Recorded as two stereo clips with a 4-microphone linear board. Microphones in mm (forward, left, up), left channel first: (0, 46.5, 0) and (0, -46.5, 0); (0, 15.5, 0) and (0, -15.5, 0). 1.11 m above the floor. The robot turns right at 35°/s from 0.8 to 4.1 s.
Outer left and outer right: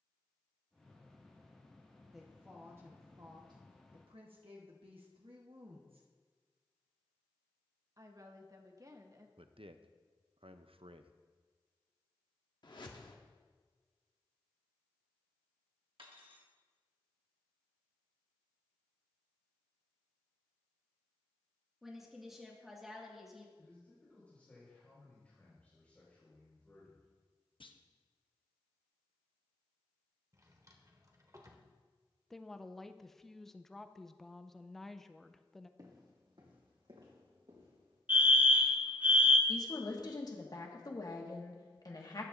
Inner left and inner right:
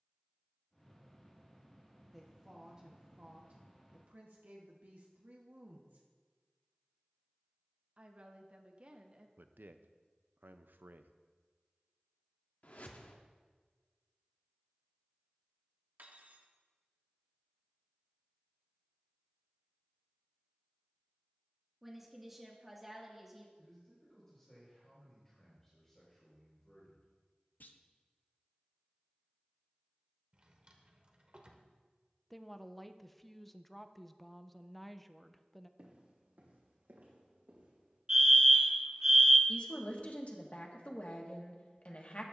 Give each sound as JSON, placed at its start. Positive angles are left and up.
{"t": 2.1, "sound": "a woman speaking", "azimuth_deg": -175, "distance_m": 1.1}
{"t": 8.0, "sound": "a woman speaking", "side_deg": -40, "distance_m": 1.0}
{"t": 9.4, "sound": "a man speaking", "side_deg": -80, "distance_m": 0.6}
{"t": 12.6, "sound": "a whoosh", "side_deg": 55, "distance_m": 1.0}
{"t": 16.0, "sound": "cutlery clinking", "side_deg": -70, "distance_m": 1.0}
{"t": 21.8, "sound": "a woman speaking", "side_deg": -5, "distance_m": 1.8}
{"t": 23.6, "sound": "a man speaking", "side_deg": 15, "distance_m": 4.5}
{"t": 27.6, "sound": "a clunk", "side_deg": 70, "distance_m": 0.6}
{"t": 30.3, "sound": "a drawer", "side_deg": -35, "distance_m": 1.1}
{"t": 32.3, "sound": "a woman speaking", "side_deg": 5, "distance_m": 0.5}
{"t": 35.8, "sound": "footsteps", "side_deg": -40, "distance_m": 2.0}
{"t": 38.1, "sound": "a fire alarm", "side_deg": -20, "distance_m": 0.9}
{"t": 39.5, "sound": "a woman speaking", "side_deg": 45, "distance_m": 1.5}